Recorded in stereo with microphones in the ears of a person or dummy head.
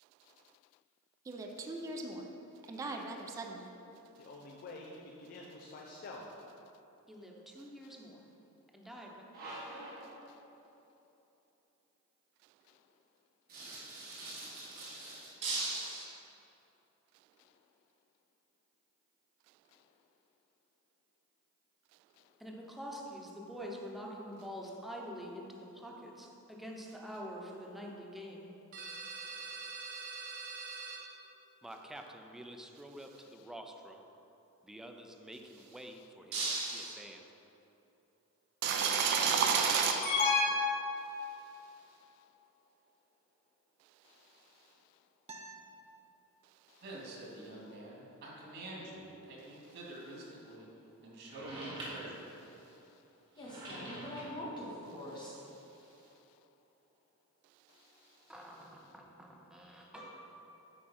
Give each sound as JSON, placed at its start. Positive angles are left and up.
{"t": 1.2, "sound": "a woman speaking", "side_deg": -20, "distance_m": 0.6}
{"t": 4.2, "sound": "a man speaking", "side_deg": 45, "distance_m": 0.6}
{"t": 7.1, "sound": "a woman speaking", "side_deg": -5, "distance_m": 0.9}
{"t": 9.3, "sound": "a squeak", "side_deg": -50, "distance_m": 1.9}
{"t": 13.5, "sound": "crumpling", "side_deg": -45, "distance_m": 1.6}
{"t": 15.4, "sound": "breaking glass", "side_deg": -40, "distance_m": 1.7}
{"t": 22.4, "sound": "a woman speaking", "side_deg": -5, "distance_m": 0.9}
{"t": 28.7, "sound": "a ringtone", "side_deg": -50, "distance_m": 0.9}
{"t": 31.6, "sound": "a man speaking", "side_deg": -5, "distance_m": 0.5}
{"t": 36.3, "sound": "breaking glass", "side_deg": -60, "distance_m": 1.9}
{"t": 38.6, "sound": "boiling", "side_deg": -55, "distance_m": 0.6}
{"t": 40.0, "sound": "an alarm", "side_deg": 60, "distance_m": 2.0}
{"t": 45.3, "sound": "a guitar", "side_deg": -30, "distance_m": 0.8}
{"t": 46.8, "sound": "a man speaking", "side_deg": -65, "distance_m": 2.5}
{"t": 51.3, "sound": "a drawer", "side_deg": -30, "distance_m": 1.3}
{"t": 53.4, "sound": "a woman speaking", "side_deg": 30, "distance_m": 1.9}
{"t": 58.3, "sound": "a cupboard door", "side_deg": -5, "distance_m": 0.6}
{"t": 59.9, "sound": "a piano", "side_deg": -10, "distance_m": 1.3}